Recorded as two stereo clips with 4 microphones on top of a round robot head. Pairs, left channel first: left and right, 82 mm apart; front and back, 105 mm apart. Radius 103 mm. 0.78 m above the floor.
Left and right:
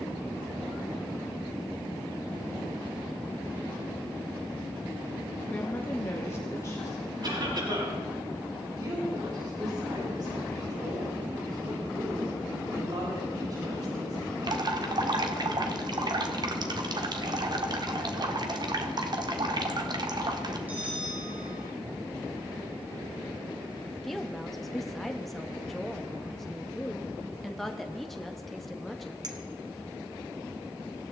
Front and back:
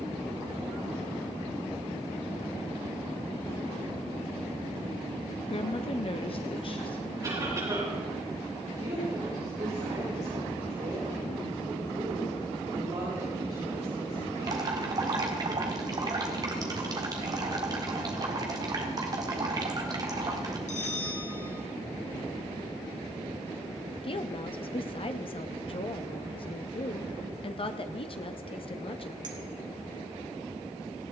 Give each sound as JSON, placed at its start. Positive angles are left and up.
{"t": 5.5, "sound": "a woman speaking", "azimuth_deg": 15, "distance_m": 1.0}
{"t": 7.2, "sound": "a cough", "azimuth_deg": -120, "distance_m": 7.0}
{"t": 8.6, "sound": "a woman speaking", "azimuth_deg": -130, "distance_m": 7.5}
{"t": 14.4, "sound": "dripping", "azimuth_deg": -125, "distance_m": 1.6}
{"t": 20.7, "sound": "a bell", "azimuth_deg": -15, "distance_m": 1.9}
{"t": 23.9, "sound": "a woman speaking", "azimuth_deg": 5, "distance_m": 1.1}
{"t": 29.2, "sound": "a clink", "azimuth_deg": -130, "distance_m": 1.4}